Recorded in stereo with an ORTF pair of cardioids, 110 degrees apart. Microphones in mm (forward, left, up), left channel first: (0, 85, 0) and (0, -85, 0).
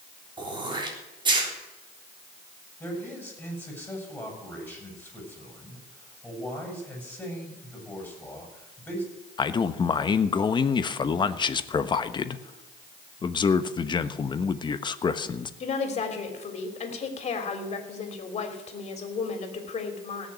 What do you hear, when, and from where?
0.4 s throat clearing: 30° right, 3.5 m
2.8 s a man speaking: 10° left, 7 m
9.4 s a man speaking: 30° left, 1.0 m
15.6 s a woman speaking: 45° left, 3 m